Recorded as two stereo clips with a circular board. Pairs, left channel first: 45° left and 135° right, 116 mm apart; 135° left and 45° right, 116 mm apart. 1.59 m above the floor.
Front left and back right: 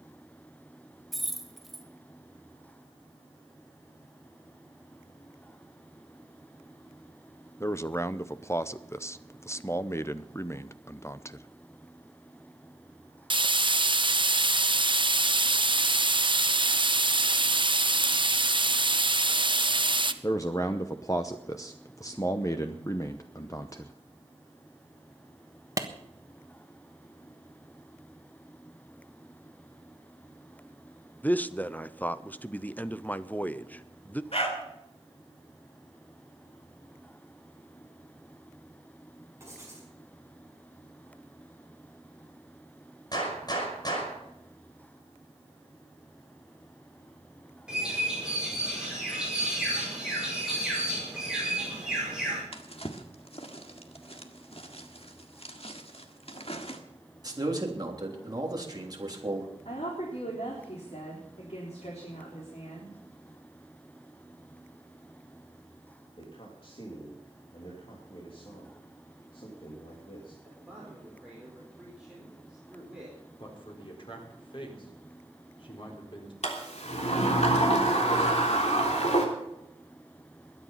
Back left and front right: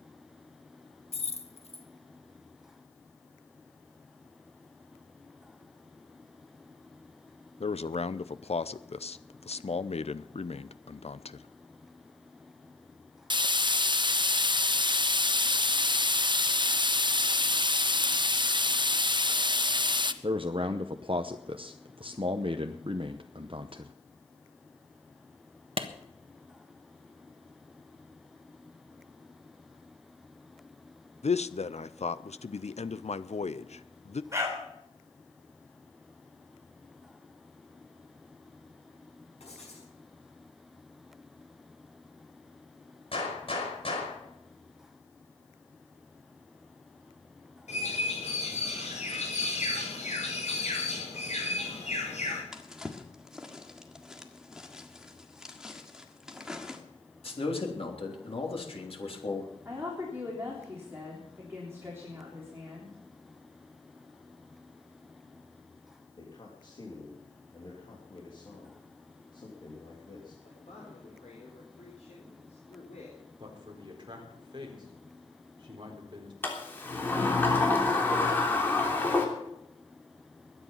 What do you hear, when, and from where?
1.1 s keys jangling: 135° left, 1.5 m
7.6 s a man speaking: 110° left, 0.7 m
13.3 s frying: 90° right, 0.8 m
20.2 s a man speaking: 15° right, 0.8 m
25.8 s a clap: 75° right, 1.3 m
31.2 s a man speaking: 120° left, 0.7 m
34.3 s a dog barking: 15° left, 3 m
39.4 s writing: 160° left, 6.5 m
43.1 s a gunshot: 100° left, 5.5 m
47.7 s a bird: 140° left, 7 m
52.5 s a drawer: 40° left, 1.7 m
57.2 s a man speaking: 170° left, 3.5 m
59.6 s a woman speaking: 25° left, 4 m
66.2 s a man speaking: 85° left, 3 m
70.4 s a man speaking: 145° left, 4.5 m
73.4 s a man speaking: 5° left, 4 m
76.4 s a sliding door: 60° left, 3.5 m